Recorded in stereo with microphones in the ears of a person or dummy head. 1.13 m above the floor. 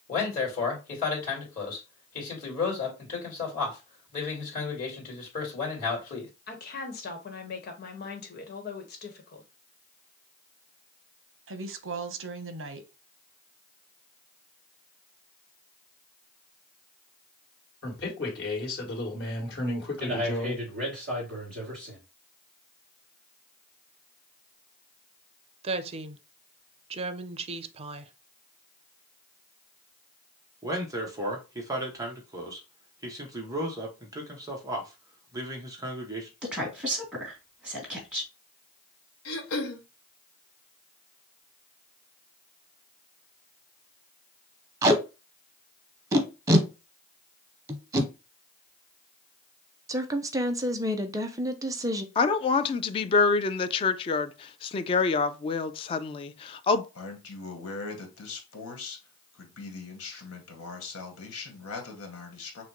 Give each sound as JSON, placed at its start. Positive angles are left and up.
{"t": 0.1, "sound": "a man speaking", "side_deg": 45, "distance_m": 2.0}
{"t": 6.5, "sound": "a woman speaking", "side_deg": 45, "distance_m": 1.1}
{"t": 11.5, "sound": "a woman speaking", "side_deg": -60, "distance_m": 0.8}
{"t": 17.8, "sound": "a man speaking", "side_deg": 55, "distance_m": 2.0}
{"t": 20.0, "sound": "a man speaking", "side_deg": -50, "distance_m": 3.5}
{"t": 25.6, "sound": "a woman speaking", "side_deg": -30, "distance_m": 0.5}
{"t": 30.6, "sound": "a man speaking", "side_deg": -20, "distance_m": 1.0}
{"t": 36.4, "sound": "a woman speaking", "side_deg": -10, "distance_m": 2.0}
{"t": 39.2, "sound": "throat clearing", "side_deg": 80, "distance_m": 0.9}
{"t": 44.8, "sound": "tape being pulled", "side_deg": -15, "distance_m": 0.8}
{"t": 49.9, "sound": "a woman speaking", "side_deg": -20, "distance_m": 0.5}
{"t": 52.1, "sound": "a woman speaking", "side_deg": 30, "distance_m": 0.5}
{"t": 57.0, "sound": "a man speaking", "side_deg": 70, "distance_m": 1.6}